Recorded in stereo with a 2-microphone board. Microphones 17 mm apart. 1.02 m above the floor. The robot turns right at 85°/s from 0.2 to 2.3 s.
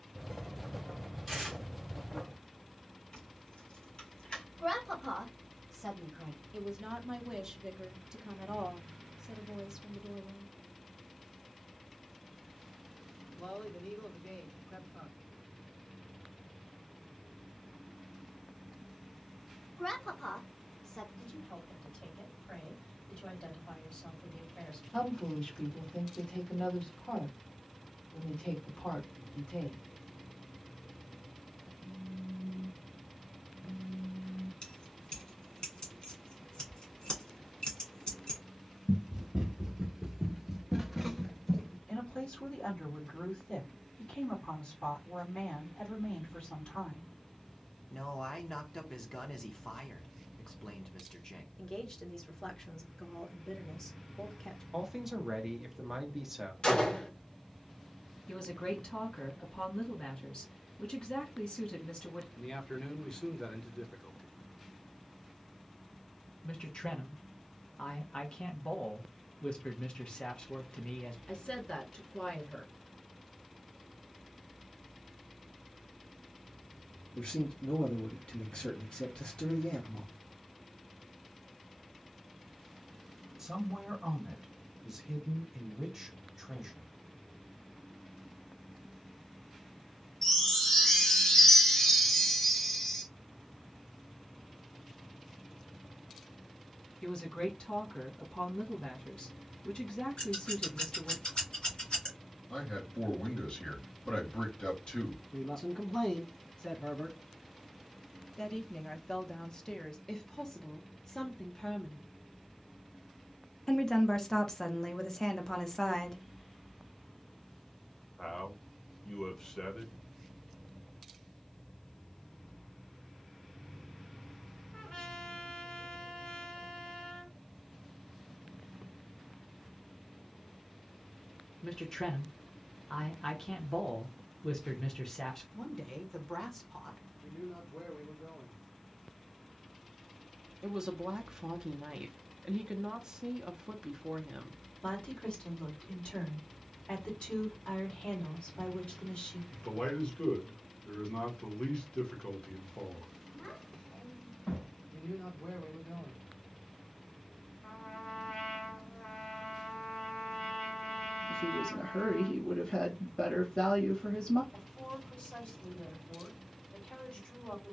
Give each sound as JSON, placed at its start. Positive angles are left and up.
{"t": 1.3, "sound": "tearing paper", "side_deg": 0, "distance_m": 2.5}
{"t": 3.1, "sound": "keys jangling", "side_deg": 60, "distance_m": 1.8}
{"t": 4.6, "sound": "a woman speaking", "side_deg": 5, "distance_m": 1.1}
{"t": 6.5, "sound": "a woman speaking", "side_deg": -25, "distance_m": 0.7}
{"t": 13.4, "sound": "a man speaking", "side_deg": 65, "distance_m": 2.0}
{"t": 19.8, "sound": "a woman speaking", "side_deg": 35, "distance_m": 0.8}
{"t": 21.2, "sound": "a woman speaking", "side_deg": 75, "distance_m": 2.5}
{"t": 24.9, "sound": "a woman speaking", "side_deg": 70, "distance_m": 1.7}
{"t": 31.8, "sound": "a phone buzzing", "side_deg": 40, "distance_m": 1.1}
{"t": 34.6, "sound": "keys jangling", "side_deg": 55, "distance_m": 1.6}
{"t": 38.9, "sound": "running footsteps", "side_deg": -35, "distance_m": 1.4}
{"t": 41.9, "sound": "a woman speaking", "side_deg": 80, "distance_m": 1.7}
{"t": 47.9, "sound": "a man speaking", "side_deg": 30, "distance_m": 0.7}
{"t": 51.6, "sound": "a woman speaking", "side_deg": 35, "distance_m": 0.9}
{"t": 54.7, "sound": "a man speaking", "side_deg": -15, "distance_m": 0.7}
{"t": 56.6, "sound": "a gunshot", "side_deg": 55, "distance_m": 1.2}
{"t": 58.3, "sound": "a woman speaking", "side_deg": 60, "distance_m": 2.0}
{"t": 62.4, "sound": "a man speaking", "side_deg": 40, "distance_m": 0.9}
{"t": 66.4, "sound": "a man speaking", "side_deg": 60, "distance_m": 0.7}
{"t": 71.3, "sound": "a woman speaking", "side_deg": 65, "distance_m": 1.9}
{"t": 77.2, "sound": "a man speaking", "side_deg": 65, "distance_m": 2.0}
{"t": 83.4, "sound": "a woman speaking", "side_deg": -5, "distance_m": 1.0}
{"t": 90.2, "sound": "a chime", "side_deg": 25, "distance_m": 0.9}
{"t": 97.0, "sound": "a woman speaking", "side_deg": 55, "distance_m": 1.9}
{"t": 100.2, "sound": "scissors", "side_deg": 70, "distance_m": 2.5}
{"t": 102.5, "sound": "a man speaking", "side_deg": 70, "distance_m": 2.5}
{"t": 105.3, "sound": "a man speaking", "side_deg": 35, "distance_m": 1.4}
{"t": 108.4, "sound": "a woman speaking", "side_deg": 35, "distance_m": 0.7}
{"t": 110.1, "sound": "a woman speaking", "side_deg": 25, "distance_m": 0.7}
{"t": 113.7, "sound": "a woman speaking", "side_deg": 25, "distance_m": 0.7}
{"t": 118.2, "sound": "a man speaking", "side_deg": 30, "distance_m": 0.9}
{"t": 124.7, "sound": "a trumpet", "side_deg": 55, "distance_m": 1.9}
{"t": 131.6, "sound": "a man speaking", "side_deg": 25, "distance_m": 0.8}
{"t": 135.5, "sound": "a woman speaking", "side_deg": 20, "distance_m": 1.0}
{"t": 137.2, "sound": "a man speaking", "side_deg": 65, "distance_m": 2.0}
{"t": 140.6, "sound": "a woman speaking", "side_deg": -30, "distance_m": 0.6}
{"t": 144.8, "sound": "a woman speaking", "side_deg": 75, "distance_m": 2.0}
{"t": 149.5, "sound": "a man speaking", "side_deg": 65, "distance_m": 1.3}
{"t": 153.3, "sound": "a child speaking", "side_deg": 75, "distance_m": 2.5}
{"t": 154.9, "sound": "a man speaking", "side_deg": 80, "distance_m": 2.5}
{"t": 157.6, "sound": "a trumpet", "side_deg": 70, "distance_m": 2.5}
{"t": 161.3, "sound": "a woman speaking", "side_deg": 40, "distance_m": 1.3}
{"t": 164.5, "sound": "a woman speaking", "side_deg": 80, "distance_m": 2.5}